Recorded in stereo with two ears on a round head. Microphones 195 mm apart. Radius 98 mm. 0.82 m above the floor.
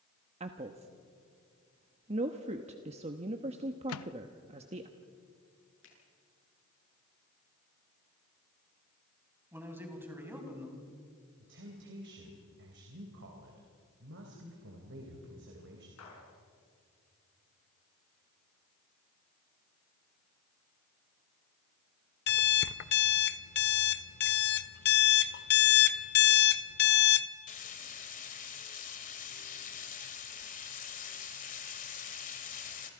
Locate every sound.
0.4 s a woman speaking: 30° right (ahead or behind), 1.1 m
3.9 s a microwave: 70° left (ahead or behind), 0.7 m
5.8 s a finger snap: 65° left (ahead or behind), 7.5 m
9.5 s a man speaking: 10° right (ahead or behind), 5 m
11.4 s a woman speaking: 60° right (ahead or behind), 3.5 m
16.0 s a gunshot: 75° left (ahead or behind), 5 m
22.3 s an alarm clock: 50° left (ahead or behind), 0.9 m
27.5 s frying: 40° left (ahead or behind), 2 m